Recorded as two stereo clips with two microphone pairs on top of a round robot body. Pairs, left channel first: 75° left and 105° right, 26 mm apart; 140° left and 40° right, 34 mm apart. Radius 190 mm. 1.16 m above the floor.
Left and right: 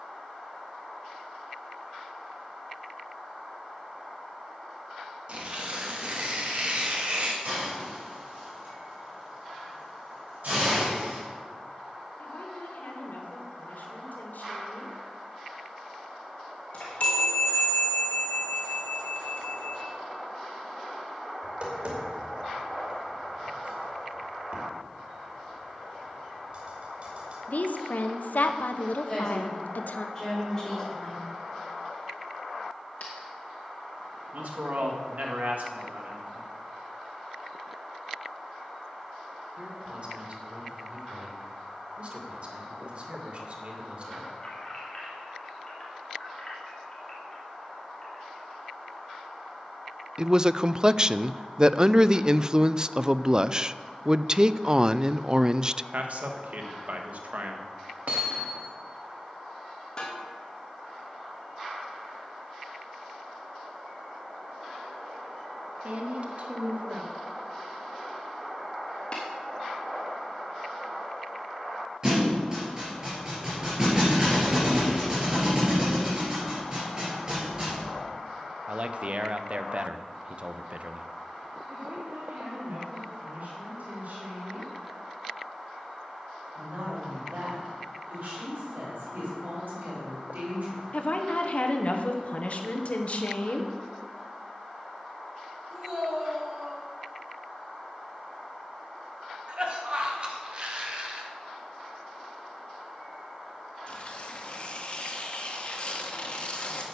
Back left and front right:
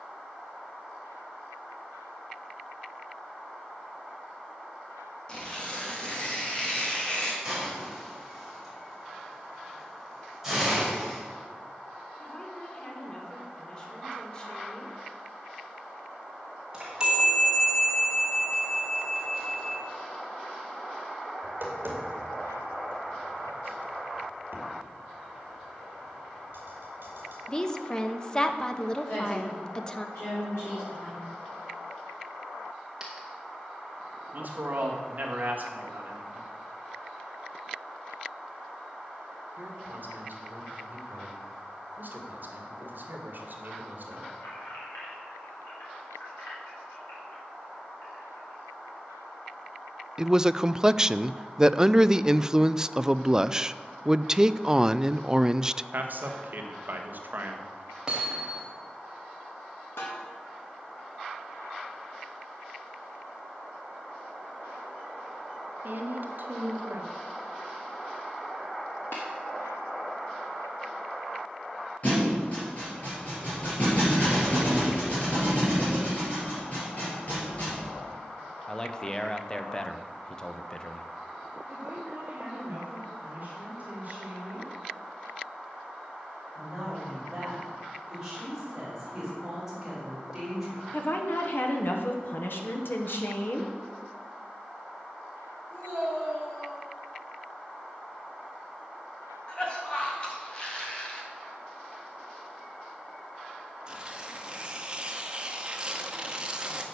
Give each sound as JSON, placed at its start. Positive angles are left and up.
{"t": 5.3, "sound": "tearing paper", "azimuth_deg": -155, "distance_m": 1.2}
{"t": 7.4, "sound": "a hiss", "azimuth_deg": -120, "distance_m": 5.5}
{"t": 12.2, "sound": "a woman speaking", "azimuth_deg": 75, "distance_m": 2.0}
{"t": 16.7, "sound": "a chime", "azimuth_deg": 55, "distance_m": 1.1}
{"t": 21.4, "sound": "tapping", "azimuth_deg": -60, "distance_m": 2.5}
{"t": 27.5, "sound": "a woman speaking", "azimuth_deg": 65, "distance_m": 0.9}
{"t": 29.1, "sound": "a woman speaking", "azimuth_deg": 160, "distance_m": 5.5}
{"t": 33.0, "sound": "a dropped coin", "azimuth_deg": 50, "distance_m": 0.8}
{"t": 34.3, "sound": "a man speaking", "azimuth_deg": -80, "distance_m": 1.9}
{"t": 39.6, "sound": "a man speaking", "azimuth_deg": -65, "distance_m": 2.5}
{"t": 44.4, "sound": "keys jangling", "azimuth_deg": 145, "distance_m": 2.5}
{"t": 50.2, "sound": "a man speaking", "azimuth_deg": -65, "distance_m": 0.5}
{"t": 55.9, "sound": "a man speaking", "azimuth_deg": -70, "distance_m": 1.3}
{"t": 58.1, "sound": "hammering", "azimuth_deg": -130, "distance_m": 0.7}
{"t": 60.0, "sound": "a snare drum", "azimuth_deg": 135, "distance_m": 2.0}
{"t": 65.8, "sound": "a woman speaking", "azimuth_deg": -65, "distance_m": 1.5}
{"t": 69.1, "sound": "tapping", "azimuth_deg": 125, "distance_m": 0.7}
{"t": 72.0, "sound": "a thud", "azimuth_deg": -170, "distance_m": 4.0}
{"t": 78.7, "sound": "a man speaking", "azimuth_deg": -140, "distance_m": 0.8}
{"t": 81.7, "sound": "a woman speaking", "azimuth_deg": -80, "distance_m": 2.5}
{"t": 86.5, "sound": "a woman speaking", "azimuth_deg": -120, "distance_m": 4.5}
{"t": 90.9, "sound": "a woman speaking", "azimuth_deg": 115, "distance_m": 1.2}
{"t": 95.7, "sound": "a man speaking", "azimuth_deg": -170, "distance_m": 5.0}
{"t": 99.5, "sound": "a cough", "azimuth_deg": -155, "distance_m": 2.0}
{"t": 103.9, "sound": "tearing paper", "azimuth_deg": 30, "distance_m": 0.8}